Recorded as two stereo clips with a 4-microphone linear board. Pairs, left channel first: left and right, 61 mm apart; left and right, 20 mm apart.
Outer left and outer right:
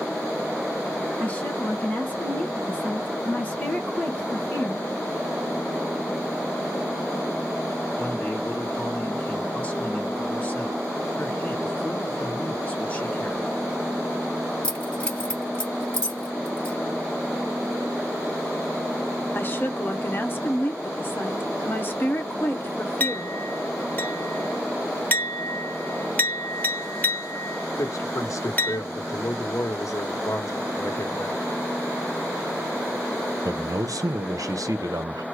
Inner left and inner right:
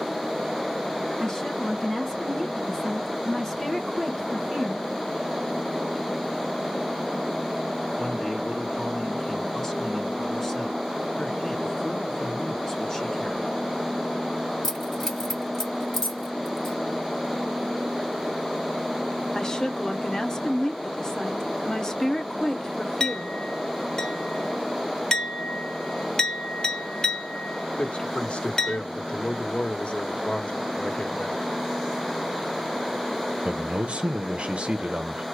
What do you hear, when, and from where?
1.2 s a woman speaking: 30° left (ahead or behind), 1.7 m
8.0 s a man speaking: 20° left (ahead or behind), 2 m
14.6 s keys jangling: 15° left (ahead or behind), 2.0 m
19.4 s a woman speaking: 35° left (ahead or behind), 1.0 m
23.0 s a clink: 30° left (ahead or behind), 0.9 m
27.8 s a man speaking: 60° left (ahead or behind), 0.9 m
33.5 s a man speaking: 70° right (ahead or behind), 0.5 m